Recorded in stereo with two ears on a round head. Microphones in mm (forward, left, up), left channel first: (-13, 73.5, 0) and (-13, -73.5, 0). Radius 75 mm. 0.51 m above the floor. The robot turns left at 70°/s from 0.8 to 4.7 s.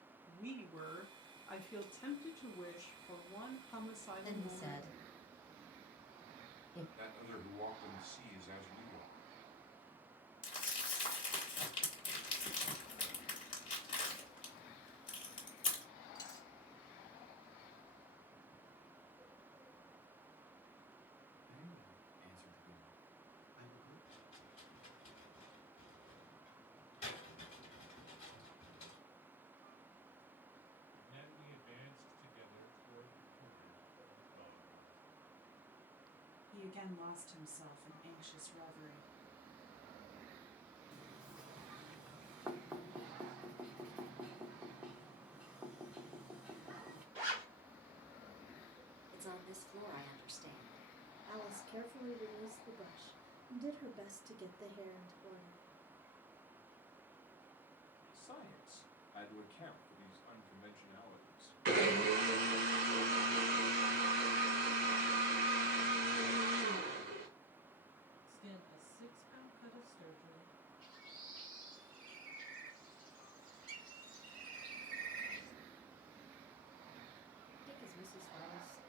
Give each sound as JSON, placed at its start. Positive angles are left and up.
{"t": 0.3, "sound": "a woman speaking", "side_deg": -15, "distance_m": 0.7}
{"t": 4.2, "sound": "a woman speaking", "side_deg": 25, "distance_m": 0.7}
{"t": 7.0, "sound": "a man speaking", "side_deg": -35, "distance_m": 2.5}
{"t": 10.4, "sound": "crumpling", "side_deg": 30, "distance_m": 1.5}
{"t": 16.1, "sound": "a dropped coin", "side_deg": 25, "distance_m": 0.9}
{"t": 21.5, "sound": "a man speaking", "side_deg": -55, "distance_m": 2.0}
{"t": 24.1, "sound": "a rattle", "side_deg": 40, "distance_m": 1.6}
{"t": 30.9, "sound": "a man speaking", "side_deg": -55, "distance_m": 2.5}
{"t": 36.5, "sound": "a woman speaking", "side_deg": -30, "distance_m": 2.0}
{"t": 40.9, "sound": "knocking", "side_deg": -5, "distance_m": 0.5}
{"t": 47.1, "sound": "a zipper", "side_deg": -30, "distance_m": 2.0}
{"t": 49.1, "sound": "a woman speaking", "side_deg": -25, "distance_m": 0.9}
{"t": 51.3, "sound": "a woman speaking", "side_deg": -25, "distance_m": 0.8}
{"t": 58.1, "sound": "a man speaking", "side_deg": 30, "distance_m": 1.0}
{"t": 61.6, "sound": "a blender", "side_deg": -65, "distance_m": 1.4}
{"t": 68.3, "sound": "a woman speaking", "side_deg": -70, "distance_m": 2.0}
{"t": 70.8, "sound": "a bird", "side_deg": -50, "distance_m": 1.6}
{"t": 77.7, "sound": "a man speaking", "side_deg": 10, "distance_m": 0.7}